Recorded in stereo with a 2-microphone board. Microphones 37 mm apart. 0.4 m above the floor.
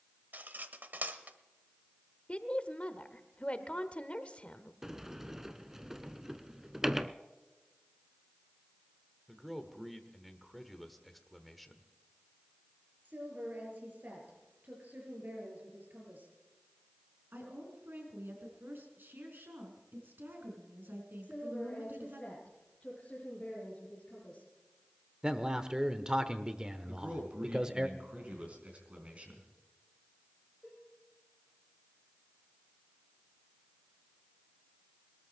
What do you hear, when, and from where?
0.3 s cutlery clinking: 60° right (ahead or behind), 1.0 m
2.3 s a woman speaking: 35° left (ahead or behind), 1.1 m
4.8 s a sliding door: 10° right (ahead or behind), 0.6 m
9.3 s a man speaking: centre (ahead or behind), 1.4 m
13.1 s a woman speaking: 55° right (ahead or behind), 6 m
17.3 s a woman speaking: 75° right (ahead or behind), 5 m
21.2 s a woman speaking: 25° left (ahead or behind), 5 m
25.2 s a man speaking: 20° right (ahead or behind), 1.0 m
26.9 s a man speaking: 40° right (ahead or behind), 4 m
30.6 s a cowbell: 15° right (ahead or behind), 7 m